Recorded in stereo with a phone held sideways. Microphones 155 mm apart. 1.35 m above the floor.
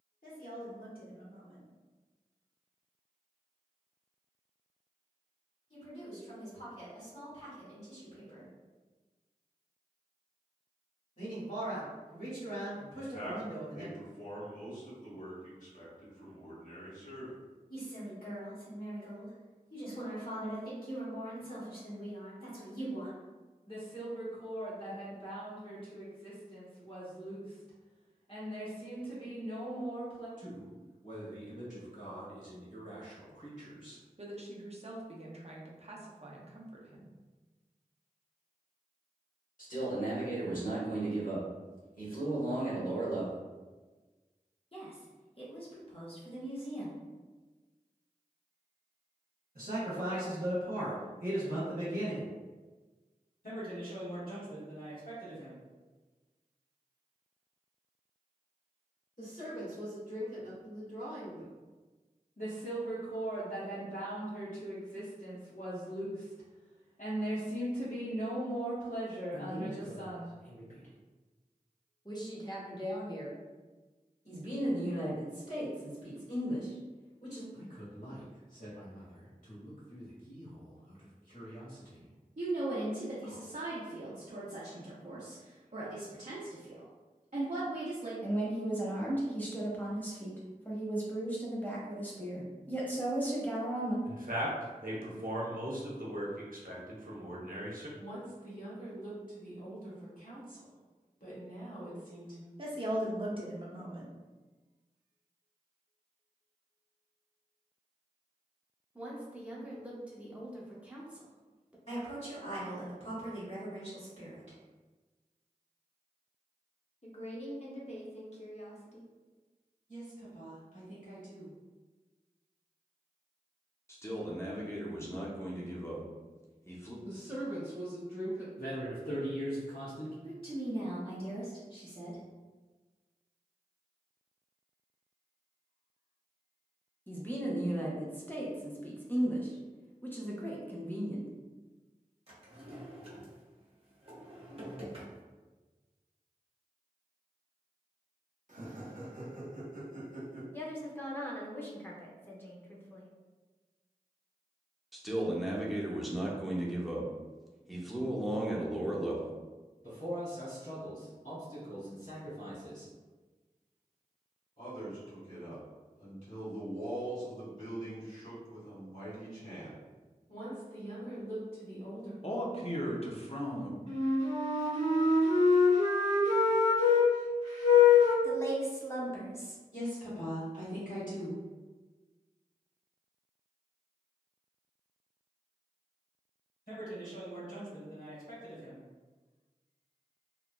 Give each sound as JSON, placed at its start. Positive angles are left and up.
{"t": 0.2, "sound": "a woman speaking", "side_deg": 80, "distance_m": 1.3}
{"t": 5.7, "sound": "a woman speaking", "side_deg": 50, "distance_m": 1.9}
{"t": 11.2, "sound": "a man speaking", "side_deg": 65, "distance_m": 1.8}
{"t": 12.9, "sound": "a man speaking", "side_deg": 60, "distance_m": 1.4}
{"t": 17.7, "sound": "a woman speaking", "side_deg": 80, "distance_m": 1.5}
{"t": 23.7, "sound": "a woman speaking", "side_deg": 35, "distance_m": 0.8}
{"t": 30.4, "sound": "a man speaking", "side_deg": 55, "distance_m": 1.2}
{"t": 34.2, "sound": "a woman speaking", "side_deg": -45, "distance_m": 0.5}
{"t": 39.6, "sound": "a man speaking", "side_deg": 65, "distance_m": 1.2}
{"t": 44.7, "sound": "a woman speaking", "side_deg": 40, "distance_m": 0.8}
{"t": 49.5, "sound": "a man speaking", "side_deg": -70, "distance_m": 0.9}
{"t": 53.4, "sound": "a man speaking", "side_deg": 80, "distance_m": 1.2}
{"t": 59.2, "sound": "a woman speaking", "side_deg": 65, "distance_m": 1.7}
{"t": 62.4, "sound": "a woman speaking", "side_deg": 60, "distance_m": 0.7}
{"t": 69.3, "sound": "a man speaking", "side_deg": 60, "distance_m": 0.6}
{"t": 72.0, "sound": "a woman speaking", "side_deg": 30, "distance_m": 0.7}
{"t": 74.2, "sound": "a woman speaking", "side_deg": 55, "distance_m": 1.8}
{"t": 77.5, "sound": "a man speaking", "side_deg": 70, "distance_m": 1.7}
{"t": 82.4, "sound": "a woman speaking", "side_deg": -50, "distance_m": 0.6}
{"t": 88.2, "sound": "a woman speaking", "side_deg": 10, "distance_m": 0.8}
{"t": 94.0, "sound": "a man speaking", "side_deg": -70, "distance_m": 0.7}
{"t": 98.0, "sound": "a woman speaking", "side_deg": 70, "distance_m": 1.2}
{"t": 102.6, "sound": "a woman speaking", "side_deg": -35, "distance_m": 0.7}
{"t": 109.0, "sound": "a woman speaking", "side_deg": -10, "distance_m": 0.6}
{"t": 111.9, "sound": "a woman speaking", "side_deg": 50, "distance_m": 1.8}
{"t": 117.0, "sound": "a woman speaking", "side_deg": 45, "distance_m": 0.7}
{"t": 119.9, "sound": "a woman speaking", "side_deg": 60, "distance_m": 1.3}
{"t": 123.9, "sound": "a man speaking", "side_deg": 20, "distance_m": 0.6}
{"t": 127.0, "sound": "a woman speaking", "side_deg": -25, "distance_m": 0.8}
{"t": 128.6, "sound": "a man speaking", "side_deg": 75, "distance_m": 0.6}
{"t": 130.2, "sound": "a woman speaking", "side_deg": 40, "distance_m": 1.6}
{"t": 137.1, "sound": "a woman speaking", "side_deg": 15, "distance_m": 0.6}
{"t": 142.3, "sound": "a drawer", "side_deg": -40, "distance_m": 0.7}
{"t": 148.5, "sound": "laughter", "side_deg": -60, "distance_m": 0.9}
{"t": 150.5, "sound": "a woman speaking", "side_deg": 15, "distance_m": 0.5}
{"t": 154.9, "sound": "a man speaking", "side_deg": 0, "distance_m": 0.6}
{"t": 159.8, "sound": "a man speaking", "side_deg": 65, "distance_m": 1.7}
{"t": 164.6, "sound": "a man speaking", "side_deg": 50, "distance_m": 1.9}
{"t": 170.3, "sound": "a woman speaking", "side_deg": 80, "distance_m": 1.4}
{"t": 172.2, "sound": "a man speaking", "side_deg": 45, "distance_m": 0.5}
{"t": 173.9, "sound": "a flute", "side_deg": 50, "distance_m": 2.0}
{"t": 178.2, "sound": "a woman speaking", "side_deg": 20, "distance_m": 0.6}
{"t": 179.7, "sound": "a woman speaking", "side_deg": 65, "distance_m": 1.6}
{"t": 186.7, "sound": "a man speaking", "side_deg": 75, "distance_m": 1.7}